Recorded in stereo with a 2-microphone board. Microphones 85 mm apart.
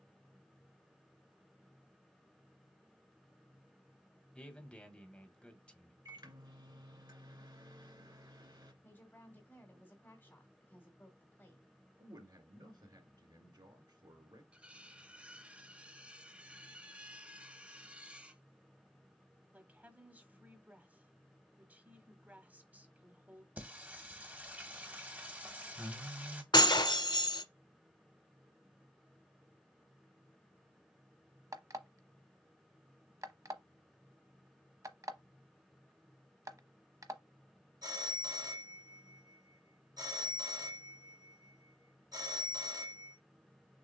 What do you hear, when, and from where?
4.3 s a man speaking: 10° left (ahead or behind), 1.4 m
6.0 s a microwave: 55° right (ahead or behind), 2 m
8.8 s a woman speaking: 25° left (ahead or behind), 1.6 m
12.0 s a man speaking: 60° right (ahead or behind), 2.5 m
14.5 s cutlery clinking: 15° right (ahead or behind), 0.8 m
19.5 s a woman speaking: 20° right (ahead or behind), 1.4 m
23.6 s singing: 15° right (ahead or behind), 1.3 m
26.5 s breaking glass: 65° left (ahead or behind), 1.1 m
31.5 s an alarm clock: 40° right (ahead or behind), 0.9 m
37.8 s a phone ringing: 45° right (ahead or behind), 1.5 m